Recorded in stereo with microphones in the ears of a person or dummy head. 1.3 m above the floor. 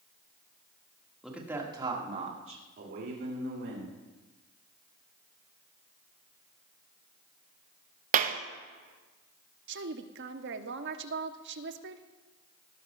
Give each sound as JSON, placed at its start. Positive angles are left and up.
{"t": 1.2, "sound": "a man speaking", "side_deg": 5, "distance_m": 2.0}
{"t": 8.1, "sound": "a clap", "side_deg": -50, "distance_m": 0.8}
{"t": 9.7, "sound": "a woman speaking", "side_deg": -55, "distance_m": 0.9}